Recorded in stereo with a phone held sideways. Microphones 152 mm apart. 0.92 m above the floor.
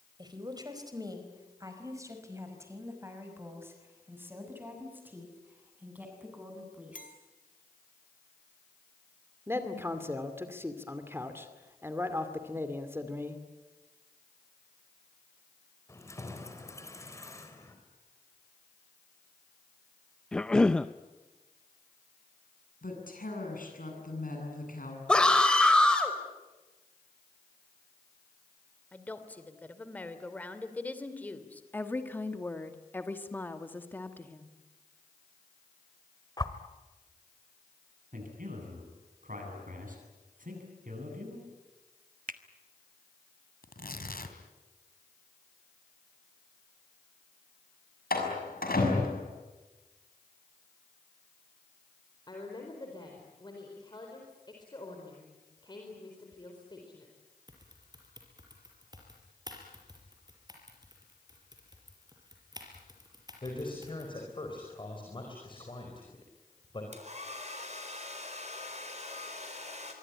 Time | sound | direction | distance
0.2 | a woman speaking | 30° right (ahead or behind) | 4.5 m
7.0 | a clink | 70° left (ahead or behind) | 2.0 m
9.5 | a man speaking | 15° right (ahead or behind) | 2.5 m
15.9 | keys jangling | 20° left (ahead or behind) | 3.5 m
20.3 | a cough | 5° left (ahead or behind) | 0.6 m
22.8 | a woman speaking | 65° left (ahead or behind) | 8.5 m
25.1 | a scream | 5° left (ahead or behind) | 4.5 m
28.9 | a woman speaking | 10° left (ahead or behind) | 2.5 m
31.7 | a woman speaking | 10° left (ahead or behind) | 2 m
36.4 | a whoosh | 25° left (ahead or behind) | 2.0 m
38.1 | a man speaking | 65° right (ahead or behind) | 8.5 m
42.3 | a finger snap | 65° right (ahead or behind) | 1.3 m
43.6 | tearing paper | 75° left (ahead or behind) | 2.5 m
48.1 | a door slam | 80° left | 6.5 m
52.3 | a woman speaking | 30° left (ahead or behind) | 4.5 m
57.5 | typing on a keyboard | 25° right (ahead or behind) | 5 m
63.4 | a man speaking | 35° left (ahead or behind) | 5 m
66.9 | a hair dryer | 50° right (ahead or behind) | 4.5 m